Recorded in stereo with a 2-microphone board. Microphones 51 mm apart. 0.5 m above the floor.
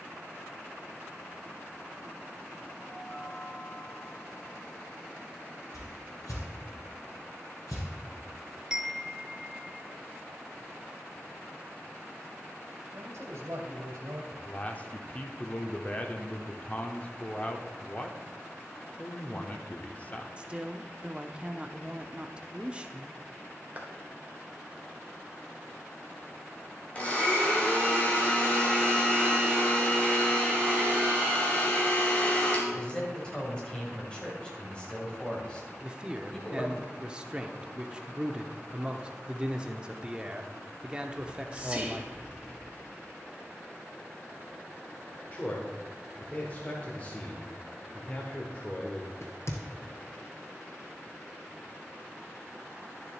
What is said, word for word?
Last you peep below the bed and with the tongs pull out what? Only one activity sound. Still, though I cannot warrant not to wish you. As if the tones came from a church in the still forest. The fear and restraint which brooded amongst the denizens of the air began to affect all life. Sure, they expected to see the capture of Troy.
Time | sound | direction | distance
2.9 | a chime | 60° left (ahead or behind) | 3.5 m
5.7 | a whoosh | 90° left | 4.5 m
8.7 | a chime | 10° right (ahead or behind) | 0.5 m
12.9 | a man speaking | 60° right (ahead or behind) | 2.5 m
14.3 | a man speaking | 30° left (ahead or behind) | 0.9 m
20.4 | a woman speaking | 20° right (ahead or behind) | 0.7 m
23.8 | a clap | 30° right (ahead or behind) | 1.8 m
26.9 | a blender | 25° left (ahead or behind) | 2.5 m
32.7 | a man speaking | 20° left (ahead or behind) | 2.5 m
35.8 | a man speaking | 20° right (ahead or behind) | 0.7 m
41.2 | whispering | 20° right (ahead or behind) | 2 m
45.3 | a man speaking | 30° left (ahead or behind) | 1.4 m
49.2 | a crack | 60° left (ahead or behind) | 1.4 m